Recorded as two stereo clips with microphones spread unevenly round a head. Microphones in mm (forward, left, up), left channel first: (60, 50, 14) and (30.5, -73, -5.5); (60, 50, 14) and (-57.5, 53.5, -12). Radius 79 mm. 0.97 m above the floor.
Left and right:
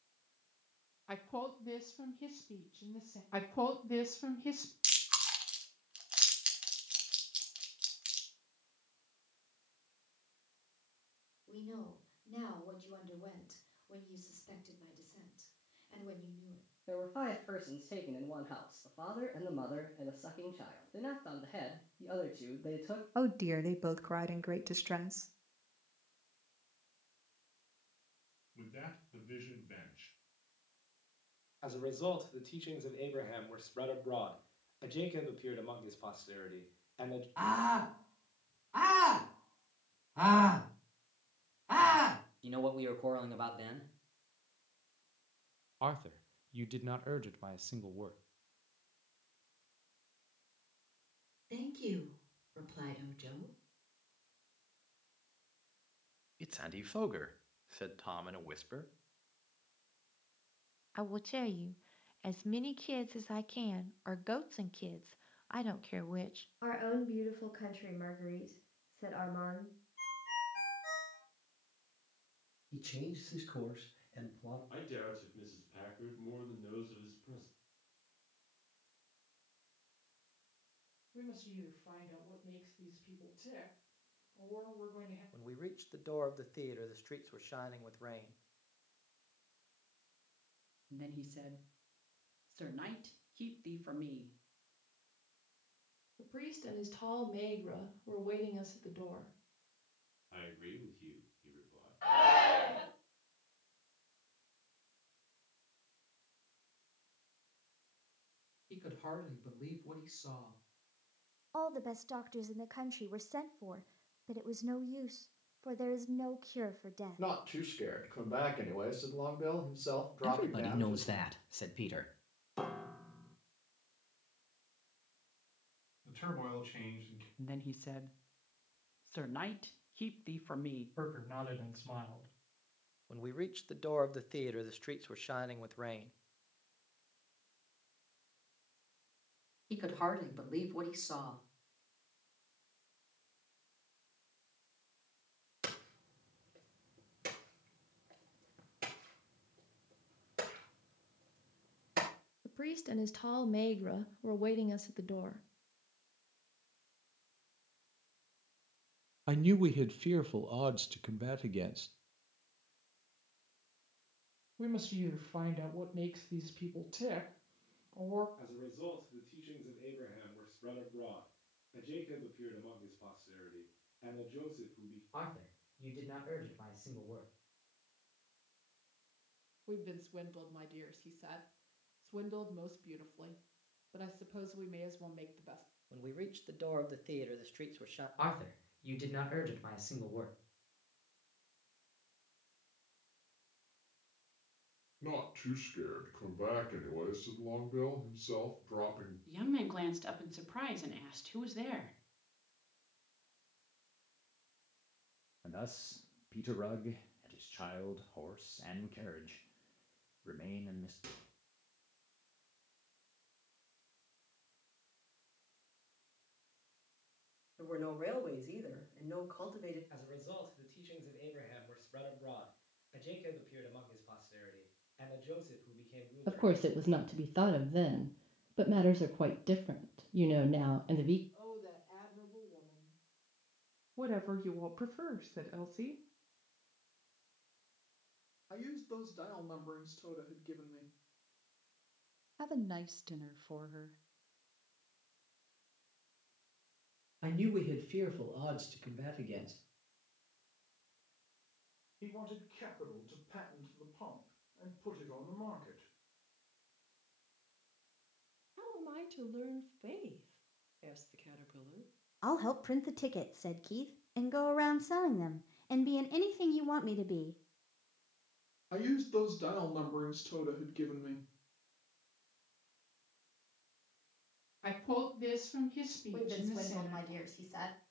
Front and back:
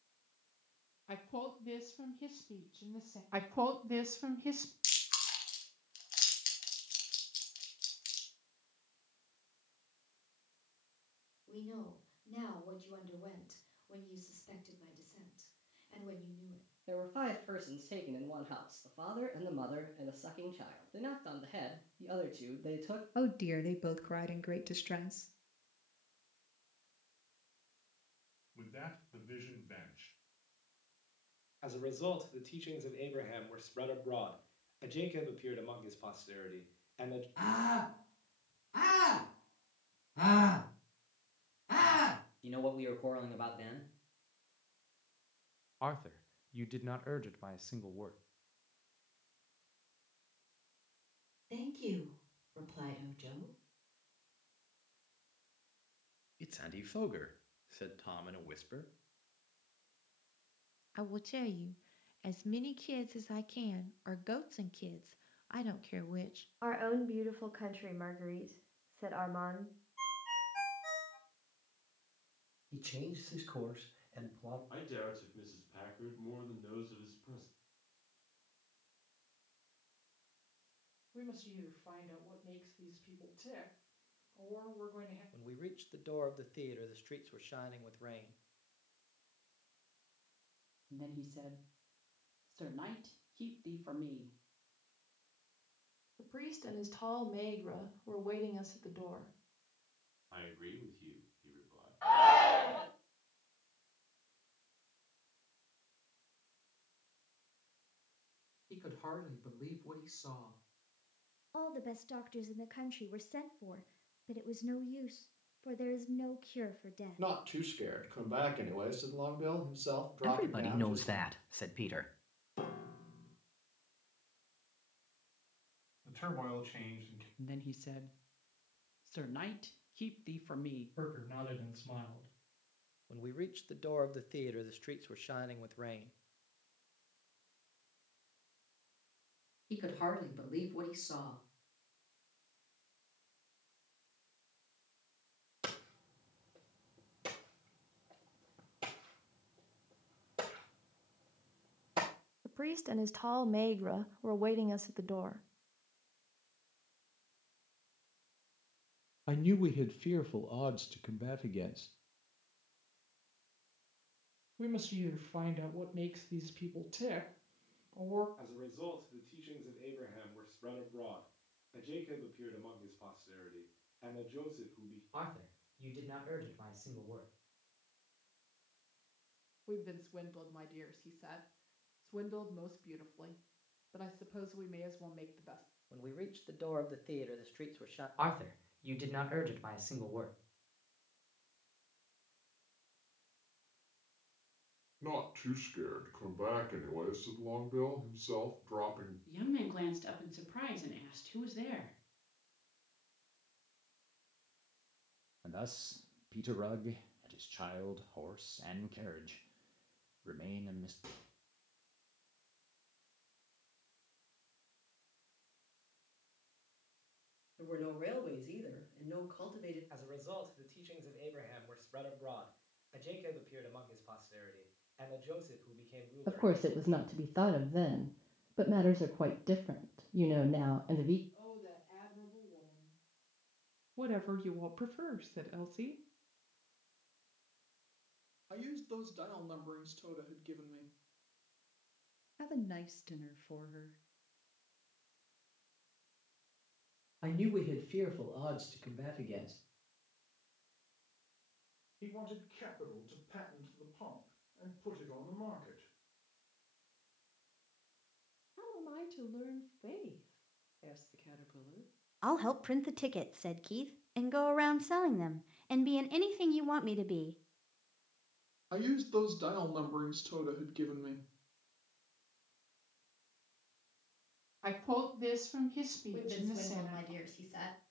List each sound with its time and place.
1.1 s a woman speaking: 20° right, 0.9 m; by 3.2 s 60° left, 1.4 m
3.3 s a woman speaking: 150° left, 0.8 m
4.8 s chewing: 20° right, 1.8 m
11.5 s a woman speaking: 35° left, 5 m
16.9 s a man speaking: 160° left, 1.2 m
23.1 s a woman speaking: 40° right, 0.9 m
28.6 s a man speaking: 65° left, 7.5 m
31.6 s a man speaking: 25° left, 2.5 m
37.4 s a scream: 25° right, 4.5 m
42.4 s a man speaking: 60° right, 1.7 m
45.8 s a man speaking: 95° right, 0.6 m
51.5 s a woman speaking: 130° right, 3.5 m
56.4 s a man speaking: 25° right, 0.9 m
61.0 s a woman speaking: 5° right, 0.6 m
66.6 s a woman speaking: 110° left, 1.4 m
70.0 s a ringtone: 90° left, 5 m
72.7 s a man speaking: 110° left, 4.5 m
74.7 s a man speaking: 55° left, 3.5 m
81.1 s a woman speaking: 75° left, 4 m
85.3 s a man speaking: 10° left, 1.0 m
90.9 s a woman speaking: 115° right, 1.6 m
96.2 s a woman speaking: 65° left, 3 m
100.3 s a man speaking: 120° left, 7 m
102.0 s a shout: 75° left, 7.5 m
108.7 s a woman speaking: 65° left, 4 m
111.5 s a woman speaking: 40° right, 0.7 m
117.2 s a man speaking: 145° left, 3 m
120.2 s a man speaking: 85° left, 0.7 m
122.6 s a piano: 15° right, 0.9 m
126.0 s a man speaking: 70° left, 8 m
127.4 s a woman speaking: 5° right, 1.0 m
131.0 s a man speaking: straight ahead, 4 m
133.1 s a man speaking: 15° right, 0.6 m
139.7 s a woman speaking: 10° right, 3.5 m
145.6 s hammering: 120° right, 2 m
152.4 s a woman speaking: 110° left, 0.6 m
159.3 s a man speaking: 65° right, 0.5 m
164.6 s a woman speaking: 155° right, 1.5 m
168.4 s a man speaking: 85° left, 3.5 m
175.1 s a man speaking: 150° left, 3.5 m
179.7 s a woman speaking: 95° right, 1.4 m
185.9 s a man speaking: 90° right, 1.1 m
188.2 s a man speaking: 105° left, 2.5 m
195.0 s a man speaking: 110° left, 5 m
199.3 s a woman speaking: 20° right, 2.5 m
205.4 s a man speaking: 155° left, 0.6 m
211.0 s a microwave: 110° right, 1.9 m
217.6 s a woman speaking: 5° left, 4.5 m
219.9 s a man speaking: 110° left, 4 m
226.3 s a woman speaking: 125° right, 0.6 m
231.3 s a woman speaking: 25° left, 4 m
234.0 s a woman speaking: 165° right, 0.7 m
238.5 s a woman speaking: 150° left, 1.8 m
242.4 s a woman speaking: 50° right, 0.8 m
247.2 s a man speaking: 95° right, 2 m
252.0 s a man speaking: 40° left, 3 m
258.6 s a woman speaking: 65° right, 1.4 m
262.2 s a woman speaking: 135° left, 0.6 m
268.7 s a woman speaking: 130° left, 1.7 m
274.6 s a woman speaking: 115° left, 2.0 m
276.1 s a woman speaking: 10° left, 5 m